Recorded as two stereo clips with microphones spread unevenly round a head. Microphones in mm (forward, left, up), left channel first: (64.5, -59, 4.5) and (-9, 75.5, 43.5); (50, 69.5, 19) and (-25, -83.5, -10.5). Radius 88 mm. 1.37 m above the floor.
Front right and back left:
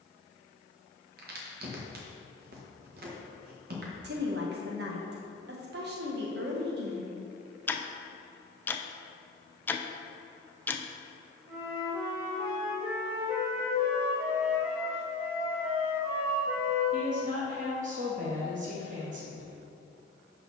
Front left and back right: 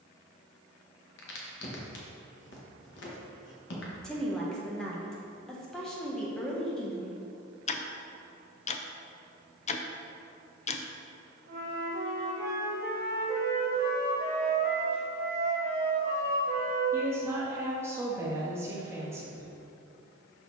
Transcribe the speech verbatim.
Timmy likes the night, especially the early evening. He is not half so bad as he fancied.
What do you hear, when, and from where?
1.2 s a crack: 95° left, 1.6 m
4.0 s a woman speaking: 150° left, 1.4 m
7.7 s ticking: 10° left, 0.6 m
11.5 s a flute: 155° right, 1.6 m
16.9 s a woman speaking: 165° left, 1.7 m